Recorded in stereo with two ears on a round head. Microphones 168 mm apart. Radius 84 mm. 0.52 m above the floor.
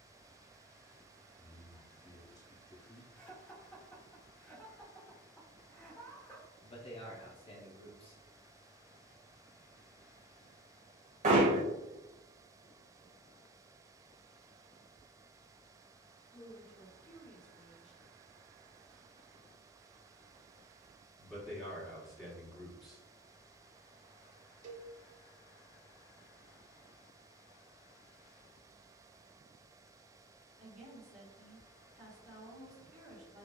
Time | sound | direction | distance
1.4 | a man speaking | 20° left (ahead or behind) | 0.7 m
3.2 | laughter | 5° left (ahead or behind) | 1.0 m
6.6 | a man speaking | 30° left (ahead or behind) | 0.7 m
11.2 | hammering | 40° right (ahead or behind) | 1.4 m
16.3 | a woman speaking | 20° left (ahead or behind) | 1.6 m
21.2 | a man speaking | centre (ahead or behind) | 1.5 m
24.6 | a cowbell | 40° right (ahead or behind) | 0.6 m
30.6 | a woman speaking | 45° right (ahead or behind) | 1.9 m